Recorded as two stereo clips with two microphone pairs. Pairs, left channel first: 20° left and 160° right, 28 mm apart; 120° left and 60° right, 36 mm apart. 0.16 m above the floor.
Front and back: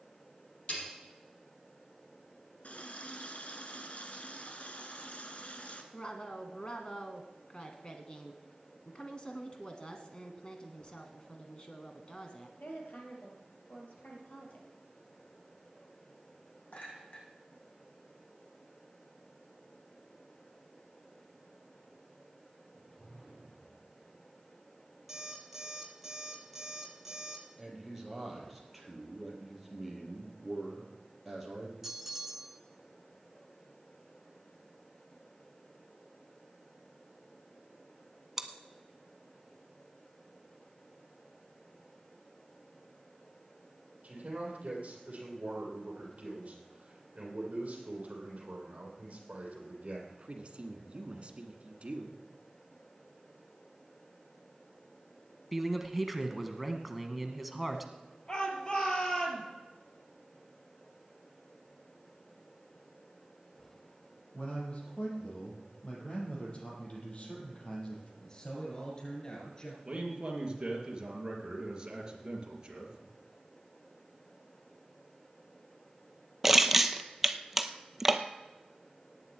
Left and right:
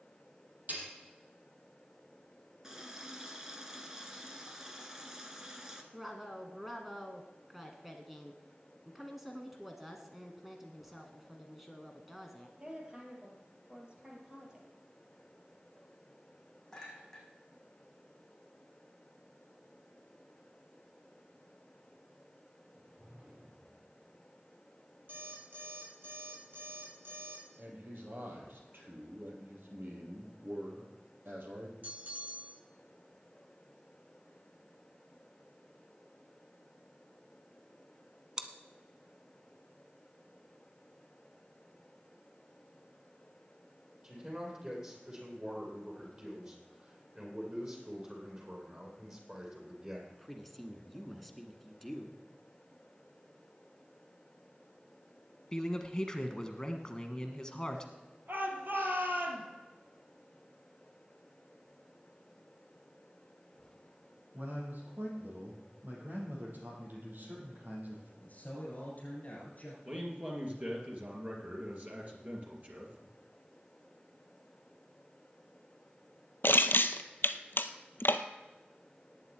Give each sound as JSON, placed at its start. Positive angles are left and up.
{"t": 0.7, "sound": "a snare drum", "azimuth_deg": -20, "distance_m": 6.0}
{"t": 2.6, "sound": "a running tap", "azimuth_deg": 15, "distance_m": 1.6}
{"t": 5.9, "sound": "a woman speaking", "azimuth_deg": 25, "distance_m": 1.2}
{"t": 12.6, "sound": "a woman speaking", "azimuth_deg": 5, "distance_m": 4.0}
{"t": 16.7, "sound": "a clink", "azimuth_deg": 45, "distance_m": 5.0}
{"t": 22.7, "sound": "a whoosh", "azimuth_deg": -70, "distance_m": 6.0}
{"t": 25.1, "sound": "an alarm clock", "azimuth_deg": -80, "distance_m": 3.0}
{"t": 27.6, "sound": "a man speaking", "azimuth_deg": -70, "distance_m": 4.0}
{"t": 31.8, "sound": "a bell", "azimuth_deg": -85, "distance_m": 0.9}
{"t": 38.4, "sound": "chewing", "azimuth_deg": -95, "distance_m": 1.2}
{"t": 44.0, "sound": "a man speaking", "azimuth_deg": -120, "distance_m": 4.5}
{"t": 50.1, "sound": "a woman speaking", "azimuth_deg": -150, "distance_m": 1.7}
{"t": 55.5, "sound": "a man speaking", "azimuth_deg": 105, "distance_m": 1.3}
{"t": 58.3, "sound": "a shout", "azimuth_deg": -40, "distance_m": 3.5}
{"t": 64.3, "sound": "a man speaking", "azimuth_deg": -30, "distance_m": 5.0}
{"t": 68.2, "sound": "a man speaking", "azimuth_deg": 75, "distance_m": 8.0}
{"t": 69.8, "sound": "a man speaking", "azimuth_deg": -100, "distance_m": 3.5}
{"t": 76.4, "sound": "crushing", "azimuth_deg": 115, "distance_m": 0.8}